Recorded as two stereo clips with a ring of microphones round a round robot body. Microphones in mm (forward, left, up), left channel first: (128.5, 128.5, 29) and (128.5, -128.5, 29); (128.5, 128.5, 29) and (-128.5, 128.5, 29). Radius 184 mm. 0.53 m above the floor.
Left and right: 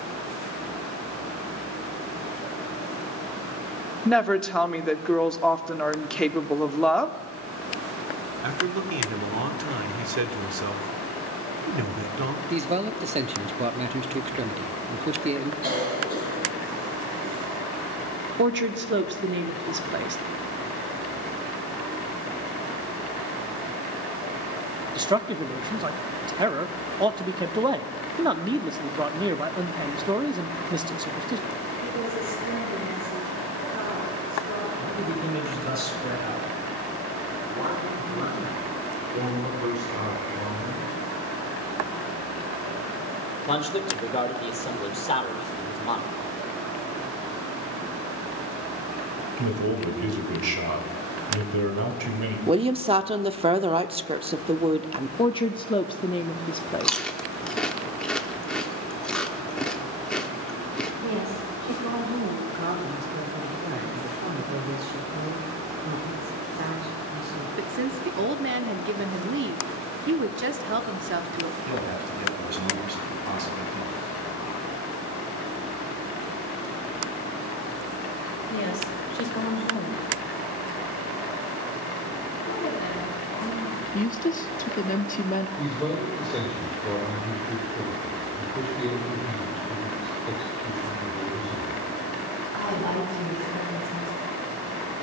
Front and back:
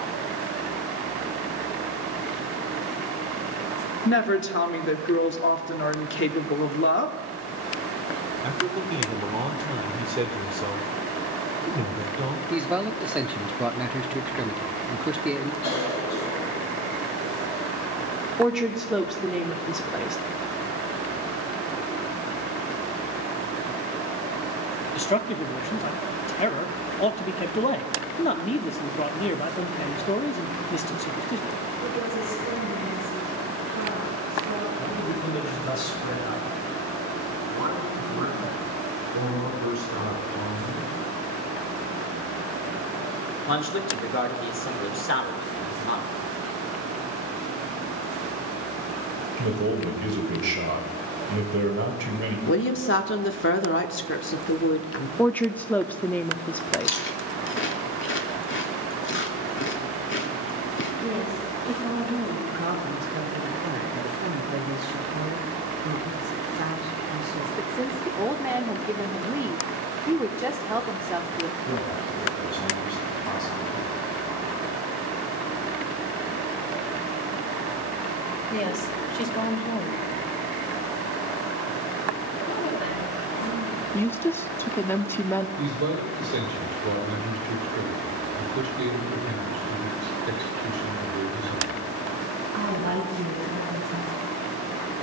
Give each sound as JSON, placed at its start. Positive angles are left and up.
{"t": 4.0, "sound": "a woman speaking", "azimuth_deg": 5, "distance_m": 1.2}
{"t": 8.4, "sound": "a man speaking", "azimuth_deg": -110, "distance_m": 1.1}
{"t": 12.5, "sound": "a man speaking", "azimuth_deg": -100, "distance_m": 0.6}
{"t": 15.6, "sound": "a cough", "azimuth_deg": -35, "distance_m": 5.0}
{"t": 18.4, "sound": "a woman speaking", "azimuth_deg": -90, "distance_m": 1.1}
{"t": 24.9, "sound": "a man speaking", "azimuth_deg": -35, "distance_m": 0.9}
{"t": 31.8, "sound": "a woman speaking", "azimuth_deg": -110, "distance_m": 7.5}
{"t": 34.8, "sound": "a man speaking", "azimuth_deg": -35, "distance_m": 7.5}
{"t": 37.5, "sound": "a man speaking", "azimuth_deg": -140, "distance_m": 7.0}
{"t": 43.5, "sound": "a man speaking", "azimuth_deg": 25, "distance_m": 2.5}
{"t": 49.4, "sound": "a man speaking", "azimuth_deg": -125, "distance_m": 2.5}
{"t": 52.5, "sound": "a woman speaking", "azimuth_deg": -25, "distance_m": 0.9}
{"t": 55.2, "sound": "a woman speaking", "azimuth_deg": 70, "distance_m": 0.6}
{"t": 56.8, "sound": "chewing", "azimuth_deg": 5, "distance_m": 1.7}
{"t": 61.0, "sound": "a woman speaking", "azimuth_deg": -95, "distance_m": 2.0}
{"t": 62.5, "sound": "a woman speaking", "azimuth_deg": -135, "distance_m": 1.8}
{"t": 67.6, "sound": "a woman speaking", "azimuth_deg": -100, "distance_m": 0.9}
{"t": 71.7, "sound": "a man speaking", "azimuth_deg": -80, "distance_m": 4.0}
{"t": 78.5, "sound": "a woman speaking", "azimuth_deg": 55, "distance_m": 2.5}
{"t": 82.5, "sound": "a woman speaking", "azimuth_deg": 45, "distance_m": 5.0}
{"t": 83.9, "sound": "a woman speaking", "azimuth_deg": 75, "distance_m": 0.8}
{"t": 85.6, "sound": "a man speaking", "azimuth_deg": 180, "distance_m": 2.5}
{"t": 92.5, "sound": "a woman speaking", "azimuth_deg": -120, "distance_m": 4.0}